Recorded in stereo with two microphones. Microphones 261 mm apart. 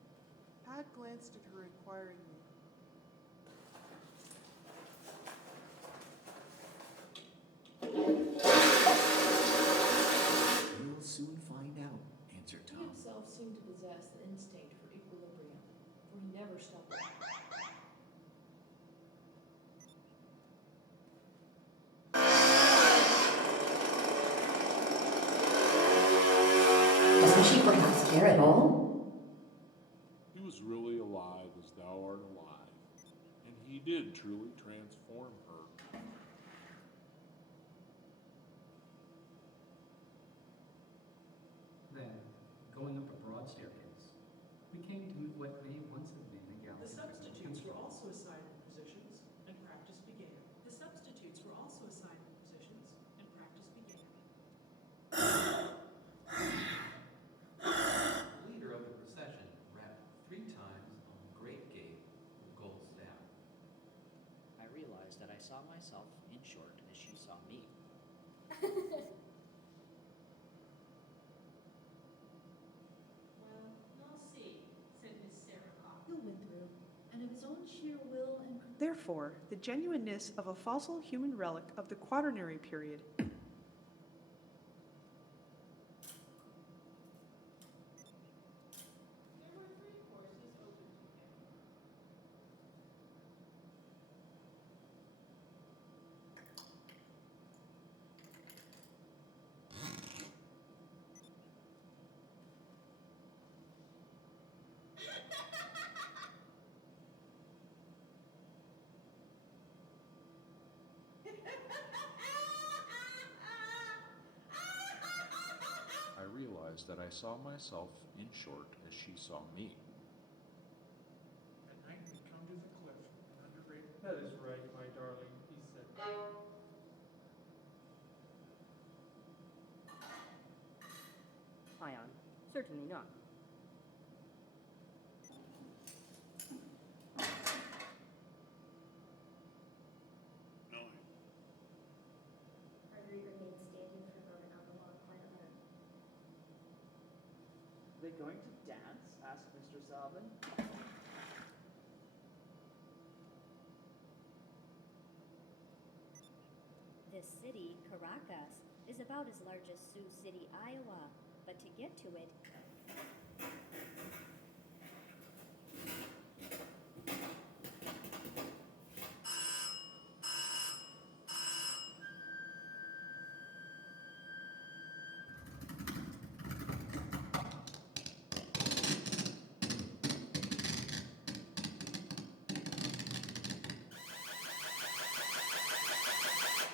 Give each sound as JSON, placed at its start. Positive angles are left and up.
{"t": 0.6, "sound": "a woman speaking", "side_deg": -10, "distance_m": 0.7}
{"t": 3.5, "sound": "running footsteps", "side_deg": -15, "distance_m": 5.5}
{"t": 7.2, "sound": "a toilet flushing", "side_deg": 5, "distance_m": 4.0}
{"t": 10.7, "sound": "a man speaking", "side_deg": -40, "distance_m": 1.3}
{"t": 12.7, "sound": "a woman speaking", "side_deg": -25, "distance_m": 3.5}
{"t": 16.9, "sound": "an alarm", "side_deg": 60, "distance_m": 3.5}
{"t": 22.1, "sound": "a drill", "side_deg": -70, "distance_m": 2.5}
{"t": 27.2, "sound": "a woman speaking", "side_deg": -30, "distance_m": 5.0}
{"t": 30.3, "sound": "a man speaking", "side_deg": 25, "distance_m": 0.8}
{"t": 35.8, "sound": "a splash", "side_deg": -55, "distance_m": 3.5}
{"t": 41.9, "sound": "a man speaking", "side_deg": 75, "distance_m": 4.5}
{"t": 46.8, "sound": "a woman speaking", "side_deg": -50, "distance_m": 6.5}
{"t": 50.6, "sound": "a woman speaking", "side_deg": 70, "distance_m": 3.0}
{"t": 55.1, "sound": "a gasp", "side_deg": -45, "distance_m": 1.1}
{"t": 58.3, "sound": "a man speaking", "side_deg": -75, "distance_m": 4.0}
{"t": 64.6, "sound": "a man speaking", "side_deg": 30, "distance_m": 1.2}
{"t": 68.5, "sound": "laughter", "side_deg": 40, "distance_m": 1.2}
{"t": 73.4, "sound": "a woman speaking", "side_deg": -50, "distance_m": 8.0}
{"t": 76.1, "sound": "a woman speaking", "side_deg": 65, "distance_m": 3.0}
{"t": 78.8, "sound": "a woman speaking", "side_deg": 0, "distance_m": 0.6}
{"t": 83.2, "sound": "a thud", "side_deg": -5, "distance_m": 1.0}
{"t": 86.0, "sound": "a camera shutter", "side_deg": -30, "distance_m": 4.0}
{"t": 89.4, "sound": "a woman speaking", "side_deg": -30, "distance_m": 6.5}
{"t": 96.4, "sound": "crushing", "side_deg": 20, "distance_m": 3.5}
{"t": 99.7, "sound": "a zipper", "side_deg": -20, "distance_m": 0.7}
{"t": 105.0, "sound": "laughter", "side_deg": -70, "distance_m": 1.8}
{"t": 111.2, "sound": "laughter", "side_deg": -40, "distance_m": 4.0}
{"t": 116.2, "sound": "a man speaking", "side_deg": 15, "distance_m": 0.6}
{"t": 121.7, "sound": "a man speaking", "side_deg": -60, "distance_m": 3.5}
{"t": 124.0, "sound": "a woman speaking", "side_deg": 0, "distance_m": 5.0}
{"t": 126.0, "sound": "a violin", "side_deg": -15, "distance_m": 4.0}
{"t": 129.9, "sound": "dishes clattering", "side_deg": -65, "distance_m": 8.0}
{"t": 131.8, "sound": "a man speaking", "side_deg": 10, "distance_m": 0.6}
{"t": 135.3, "sound": "scissors", "side_deg": -60, "distance_m": 5.0}
{"t": 137.2, "sound": "crushing", "side_deg": -10, "distance_m": 1.1}
{"t": 140.7, "sound": "a man speaking", "side_deg": 40, "distance_m": 0.7}
{"t": 142.9, "sound": "a woman speaking", "side_deg": -65, "distance_m": 6.5}
{"t": 148.0, "sound": "a woman speaking", "side_deg": -10, "distance_m": 1.2}
{"t": 150.4, "sound": "a splash", "side_deg": -45, "distance_m": 1.5}
{"t": 157.1, "sound": "a woman speaking", "side_deg": 25, "distance_m": 0.7}
{"t": 162.4, "sound": "a squeak", "side_deg": -30, "distance_m": 6.0}
{"t": 169.2, "sound": "a doorbell", "side_deg": 50, "distance_m": 2.0}
{"t": 172.0, "sound": "a flute", "side_deg": -80, "distance_m": 6.0}
{"t": 175.3, "sound": "typing on a keyboard", "side_deg": 70, "distance_m": 3.0}
{"t": 177.5, "sound": "tape being pulled", "side_deg": -65, "distance_m": 1.2}
{"t": 183.9, "sound": "an alarm", "side_deg": 75, "distance_m": 2.5}